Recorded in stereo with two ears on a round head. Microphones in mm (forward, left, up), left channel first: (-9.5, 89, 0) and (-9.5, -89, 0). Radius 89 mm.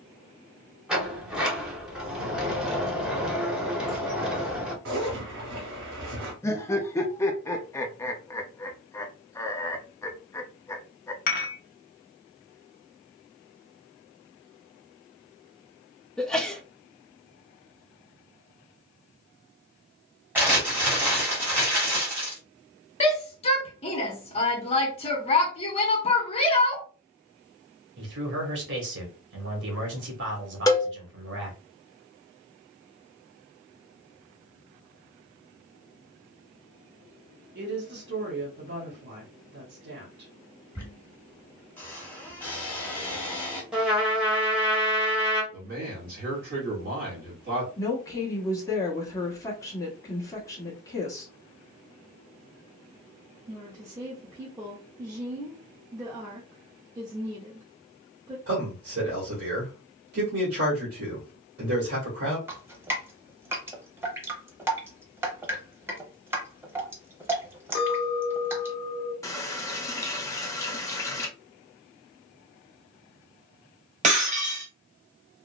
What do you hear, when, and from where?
0.9 s a sliding door: 5° right (ahead or behind), 0.9 m
4.8 s a zipper: 60° right (ahead or behind), 1.7 m
6.4 s laughter: 15° left (ahead or behind), 0.6 m
11.3 s dishes clattering: 40° left (ahead or behind), 0.8 m
16.2 s a sneeze: 5° left (ahead or behind), 0.6 m
20.4 s crumpling: 10° right (ahead or behind), 1.6 m
23.0 s a shout: 30° left (ahead or behind), 0.9 m
28.0 s a man speaking: 55° right (ahead or behind), 1.4 m
30.7 s a cowbell: 15° left (ahead or behind), 1.5 m
37.5 s a woman speaking: 50° right (ahead or behind), 1.3 m
40.8 s a squeak: 10° left (ahead or behind), 1.3 m
43.7 s a trumpet: 5° right (ahead or behind), 1.1 m
45.5 s a man speaking: 45° right (ahead or behind), 1.8 m
47.8 s a woman speaking: 15° left (ahead or behind), 1.2 m
53.5 s a woman speaking: 15° right (ahead or behind), 1.0 m
58.5 s a man speaking: 55° right (ahead or behind), 1.4 m
62.5 s dripping: 10° right (ahead or behind), 0.9 m
67.8 s a clink: 50° left (ahead or behind), 0.9 m
69.2 s a running tap: 15° left (ahead or behind), 0.6 m
74.0 s breaking glass: 35° right (ahead or behind), 1.9 m